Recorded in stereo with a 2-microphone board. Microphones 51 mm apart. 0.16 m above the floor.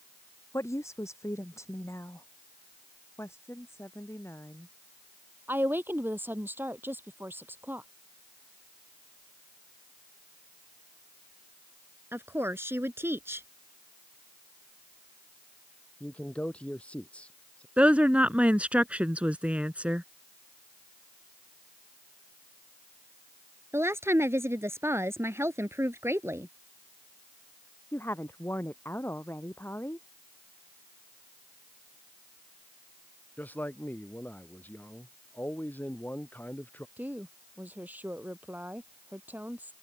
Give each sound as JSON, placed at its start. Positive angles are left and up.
{"t": 0.5, "sound": "a woman speaking", "side_deg": 75}
{"t": 3.2, "sound": "a woman speaking", "side_deg": 60}
{"t": 5.5, "sound": "a woman speaking", "side_deg": -45}
{"t": 12.1, "sound": "a woman speaking", "side_deg": -55}
{"t": 16.0, "sound": "a man speaking", "side_deg": 25}
{"t": 17.8, "sound": "a woman speaking", "side_deg": -25}
{"t": 23.7, "sound": "a woman speaking", "side_deg": -60}
{"t": 27.9, "sound": "a woman speaking", "side_deg": 50}
{"t": 33.4, "sound": "a man speaking", "side_deg": 35}
{"t": 37.0, "sound": "a woman speaking", "side_deg": -35}